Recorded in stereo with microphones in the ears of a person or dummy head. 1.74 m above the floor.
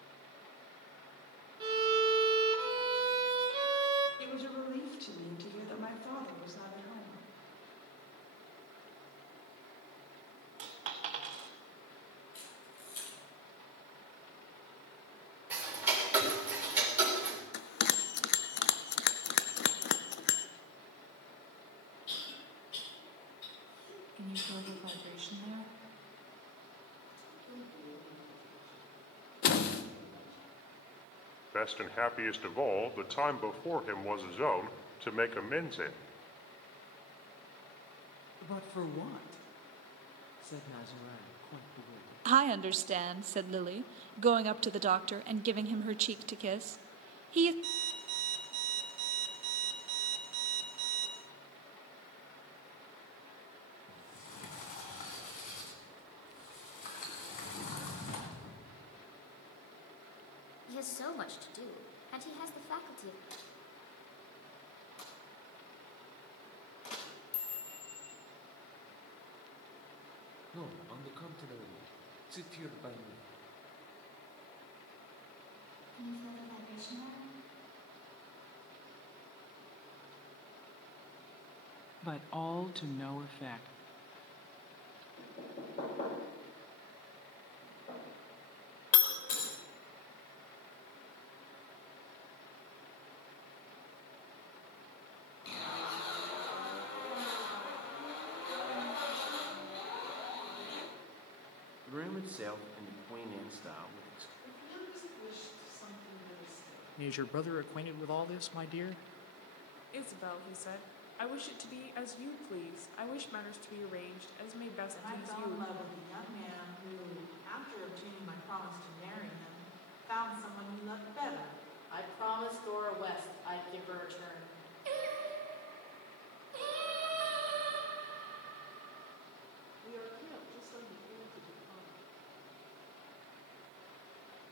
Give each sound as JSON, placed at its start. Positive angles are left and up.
{"t": 1.6, "sound": "a violin", "side_deg": -20, "distance_m": 1.7}
{"t": 4.2, "sound": "a woman speaking", "side_deg": 55, "distance_m": 4.0}
{"t": 10.6, "sound": "a dropped coin", "side_deg": -35, "distance_m": 1.6}
{"t": 12.3, "sound": "a camera shutter", "side_deg": 50, "distance_m": 7.0}
{"t": 15.5, "sound": "ticking", "side_deg": -10, "distance_m": 3.5}
{"t": 17.5, "sound": "a bell", "side_deg": 55, "distance_m": 0.6}
{"t": 22.1, "sound": "a cough", "side_deg": 65, "distance_m": 9.5}
{"t": 24.2, "sound": "a woman speaking", "side_deg": -35, "distance_m": 1.8}
{"t": 27.1, "sound": "a woman speaking", "side_deg": 80, "distance_m": 8.0}
{"t": 29.4, "sound": "a door slam", "side_deg": 55, "distance_m": 1.2}
{"t": 31.5, "sound": "a man speaking", "side_deg": 5, "distance_m": 0.7}
{"t": 38.4, "sound": "a woman speaking", "side_deg": 65, "distance_m": 1.0}
{"t": 42.2, "sound": "a woman speaking", "side_deg": -40, "distance_m": 0.5}
{"t": 47.6, "sound": "an alarm clock", "side_deg": -55, "distance_m": 2.5}
{"t": 53.9, "sound": "a sliding door", "side_deg": 45, "distance_m": 3.0}
{"t": 60.7, "sound": "a woman speaking", "side_deg": 65, "distance_m": 1.4}
{"t": 63.3, "sound": "a drawer", "side_deg": 35, "distance_m": 6.5}
{"t": 67.3, "sound": "a chime", "side_deg": 65, "distance_m": 5.0}
{"t": 70.5, "sound": "a man speaking", "side_deg": 0, "distance_m": 1.4}
{"t": 75.9, "sound": "a woman speaking", "side_deg": 60, "distance_m": 8.0}
{"t": 82.0, "sound": "a woman speaking", "side_deg": 5, "distance_m": 0.5}
{"t": 85.2, "sound": "knocking", "side_deg": 45, "distance_m": 7.5}
{"t": 88.9, "sound": "breaking glass", "side_deg": 45, "distance_m": 4.0}
{"t": 95.5, "sound": "a zipper", "side_deg": 60, "distance_m": 9.0}
{"t": 101.9, "sound": "a man speaking", "side_deg": -10, "distance_m": 1.3}
{"t": 104.4, "sound": "a woman speaking", "side_deg": 55, "distance_m": 8.5}
{"t": 107.0, "sound": "a man speaking", "side_deg": 70, "distance_m": 0.6}
{"t": 109.9, "sound": "a woman speaking", "side_deg": 45, "distance_m": 1.2}
{"t": 114.9, "sound": "a woman speaking", "side_deg": 15, "distance_m": 5.0}
{"t": 121.9, "sound": "a woman speaking", "side_deg": 30, "distance_m": 5.0}
{"t": 124.8, "sound": "singing", "side_deg": -45, "distance_m": 2.0}
{"t": 129.8, "sound": "a woman speaking", "side_deg": 0, "distance_m": 3.0}